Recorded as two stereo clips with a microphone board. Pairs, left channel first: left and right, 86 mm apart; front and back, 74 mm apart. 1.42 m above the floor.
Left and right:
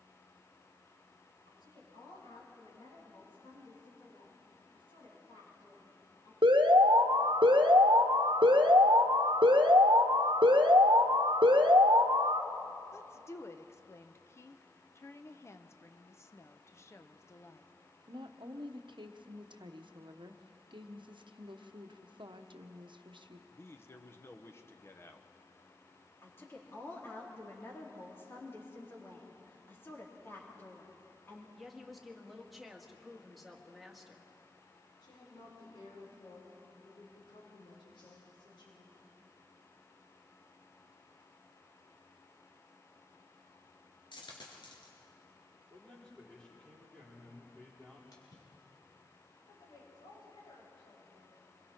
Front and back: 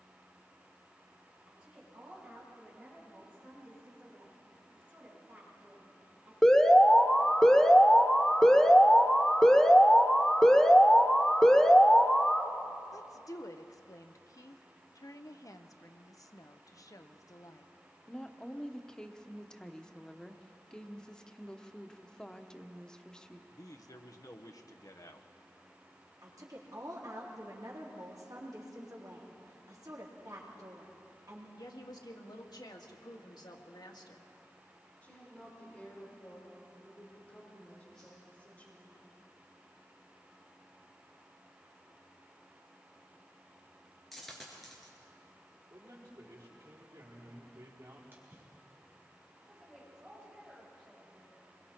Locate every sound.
1.4 s a woman speaking: 110° left, 9 m
6.4 s an alarm: 80° right, 1.0 m
12.9 s a woman speaking: 35° left, 0.8 m
18.1 s a woman speaking: 80° right, 0.9 m
23.5 s a man speaking: 30° left, 1.1 m
26.2 s a woman speaking: 150° left, 4 m
31.6 s a woman speaking: straight ahead, 1.8 m
35.0 s a woman speaking: 70° left, 4.5 m
37.9 s a whoosh: 85° left, 9 m
44.1 s a dropped coin: 90° left, 4 m
45.7 s a man speaking: 165° left, 4.5 m
48.1 s a splash: 120° left, 3.5 m
49.5 s a woman speaking: 95° left, 7 m